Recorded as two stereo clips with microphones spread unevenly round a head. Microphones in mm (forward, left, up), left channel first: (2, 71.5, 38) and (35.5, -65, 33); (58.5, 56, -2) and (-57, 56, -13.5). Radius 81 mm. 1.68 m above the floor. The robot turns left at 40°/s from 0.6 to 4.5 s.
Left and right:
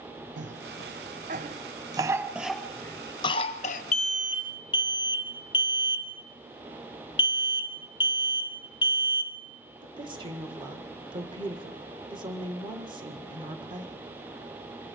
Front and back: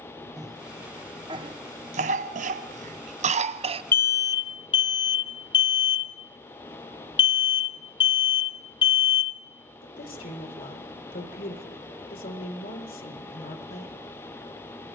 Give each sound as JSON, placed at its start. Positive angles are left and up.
{"t": 0.4, "sound": "a cough", "azimuth_deg": -90, "distance_m": 0.8}
{"t": 3.9, "sound": "an alarm", "azimuth_deg": 70, "distance_m": 0.6}
{"t": 9.8, "sound": "a woman speaking", "azimuth_deg": -20, "distance_m": 2.0}